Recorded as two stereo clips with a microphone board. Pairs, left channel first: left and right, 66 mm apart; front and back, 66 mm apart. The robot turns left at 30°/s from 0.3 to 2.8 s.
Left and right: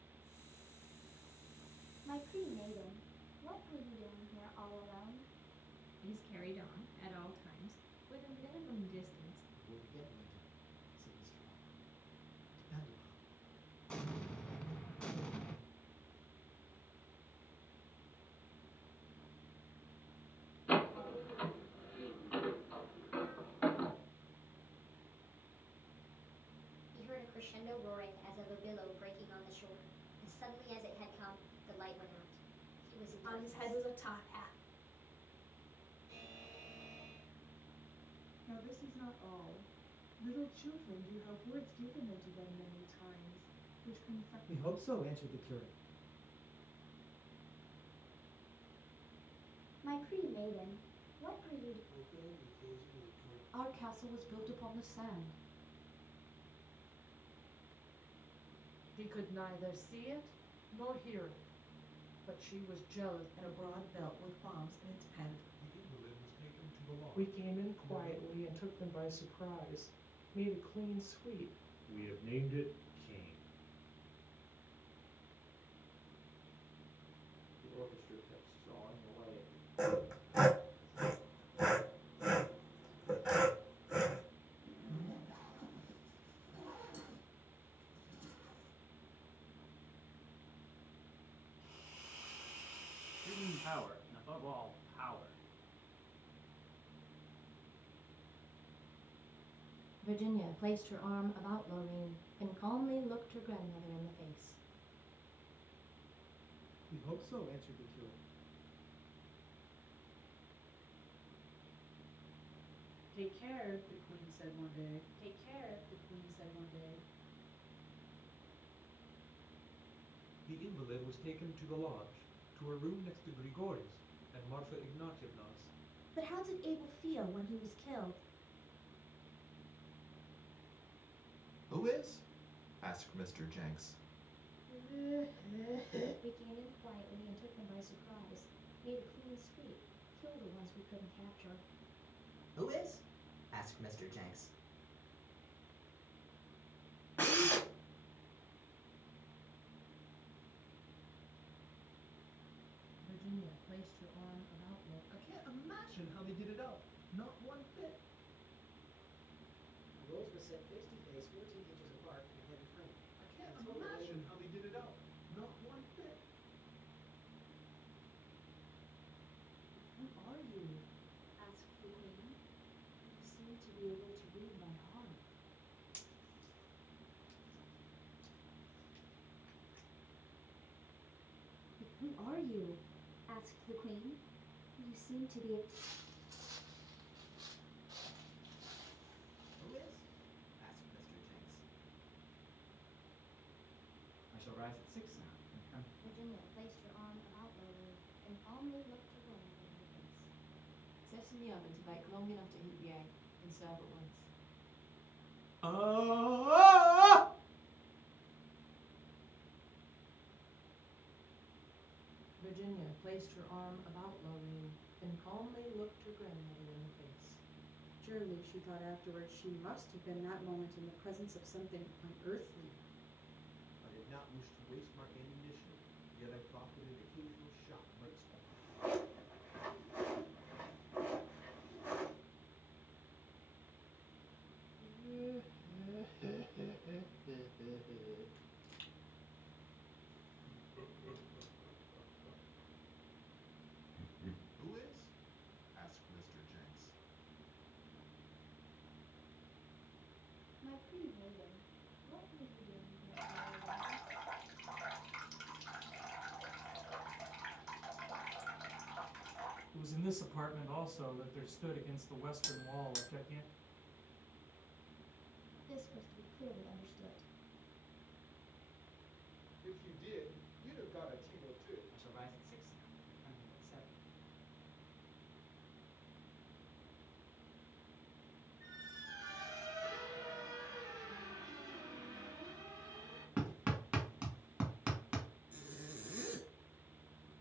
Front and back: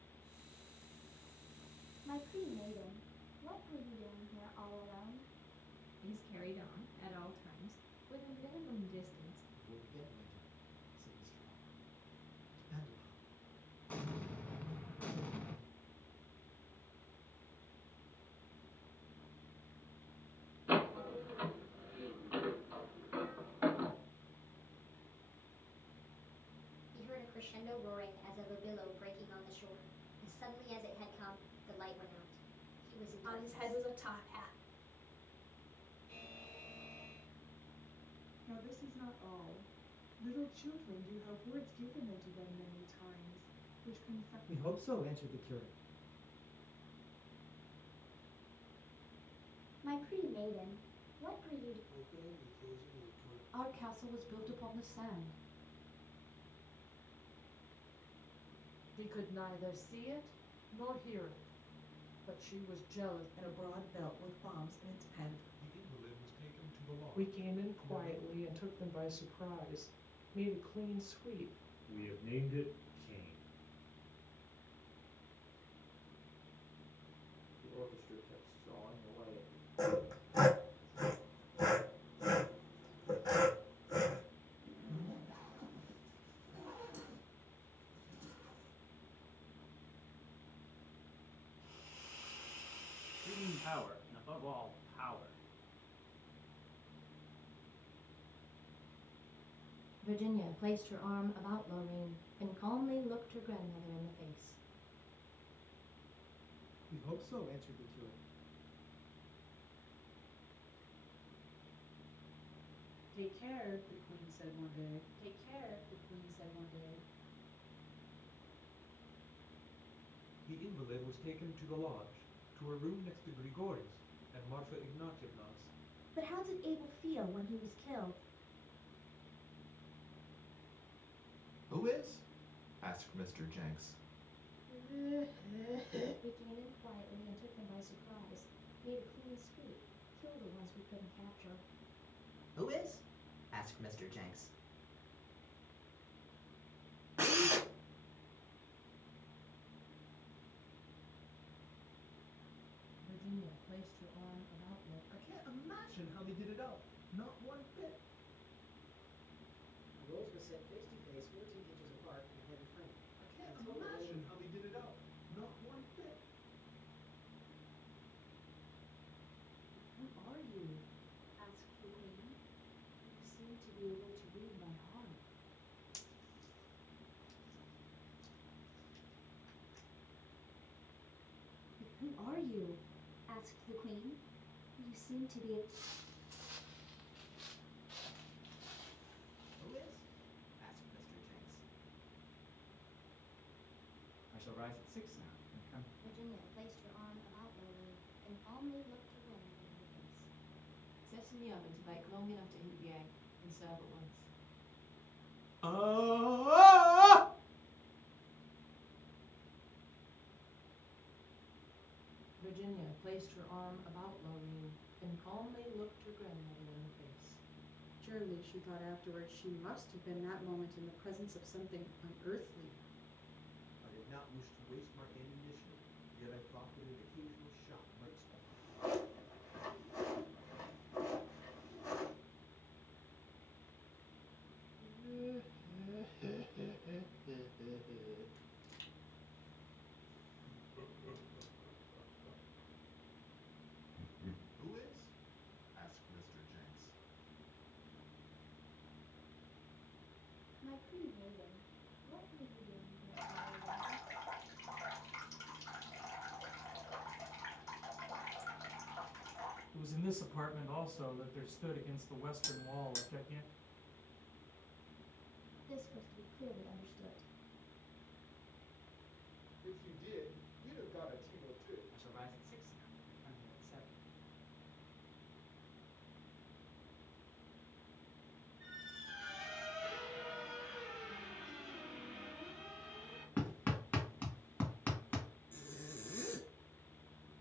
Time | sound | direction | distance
2.0 | a woman speaking | straight ahead | 1.8 m
6.0 | a woman speaking | straight ahead | 1.8 m
9.5 | a man speaking | 135° left | 1.1 m
13.9 | an explosion | 30° left | 0.6 m
20.7 | a door slam | 150° left | 0.9 m
26.9 | a woman speaking | 55° right | 2.5 m
33.2 | a woman speaking | 130° left | 1.3 m
36.1 | a buzzer | 55° right | 2 m
38.5 | a woman speaking | 85° left | 1.1 m
44.5 | a man speaking | 40° left | 1.4 m
49.8 | a woman speaking | 110° left | 1.3 m
51.9 | keys jangling | 30° right | 2.5 m
53.5 | a woman speaking | 140° right | 1.3 m
59.0 | a woman speaking | 15° right | 1.8 m
63.4 | a woman speaking | 35° right | 1.8 m
65.6 | a man speaking | 95° left | 1.4 m
67.2 | a woman speaking | 110° left | 1.2 m
71.9 | a man speaking | 35° right | 2.5 m
77.6 | a man speaking | 30° right | 2.5 m
79.8 | sawing | 10° right | 1.5 m
84.6 | a zipper | 135° right | 0.9 m
91.6 | a hiss | 35° right | 1.9 m
93.2 | a man speaking | 65° right | 1.0 m
100.0 | a woman speaking | 40° left | 1.3 m
106.9 | a man speaking | 110° right | 1.0 m
113.1 | a woman speaking | 25° right | 2.0 m
115.2 | a woman speaking | 5° right | 2.5 m
120.5 | a man speaking | 20° left | 1.9 m
126.2 | a woman speaking | 165° left | 1.1 m
131.7 | a man speaking | 155° right | 1.1 m
134.7 | laughter | 120° left | 1.3 m
136.2 | a woman speaking | 5° left | 1.6 m
142.6 | a man speaking | 70° right | 1.7 m
147.2 | a drill | 140° left | 1.1 m
153.0 | a woman speaking | 5° right | 2.5 m
155.1 | a man speaking | 15° left | 1.9 m
160.0 | a man speaking | 150° right | 1.5 m
163.2 | a man speaking | 25° right | 2.5 m
169.7 | a woman speaking | 55° right | 1.8 m
175.9 | a pop | 25° right | 2 m
181.8 | a woman speaking | 95° right | 1.4 m
185.7 | footsteps | 150° right | 0.9 m
189.6 | a man speaking | 95° right | 1.9 m
194.3 | a man speaking | 40° right | 1.6 m
196.0 | a woman speaking | 110° left | 1.2 m
201.1 | a woman speaking | 50° left | 1.5 m
205.6 | a scream | 60° right | 1.0 m
212.4 | a woman speaking | 120° right | 1.5 m
218.0 | a woman speaking | 80° right | 1.6 m
223.8 | a man speaking | 20° left | 1.5 m
228.3 | a drawer | 35° right | 2 m
234.8 | laughter | 70° right | 1.2 m
238.3 | a pop | 35° right | 1.5 m
240.5 | laughter | 25° right | 2.5 m
244.6 | a man speaking | straight ahead | 1.7 m
250.6 | a woman speaking | 30° right | 2 m
253.1 | dripping | 15° right | 2.5 m
259.7 | a man speaking | 30° right | 1.0 m
262.4 | a bell | 10° right | 1.6 m
265.7 | a woman speaking | 35° right | 1.1 m
269.6 | a woman speaking | 15° right | 2.5 m
271.9 | a man speaking | 40° left | 1.4 m
278.6 | a squeak | 95° right | 0.9 m
283.4 | hammering | 35° right | 1.4 m
285.5 | a zipper | 40° right | 0.6 m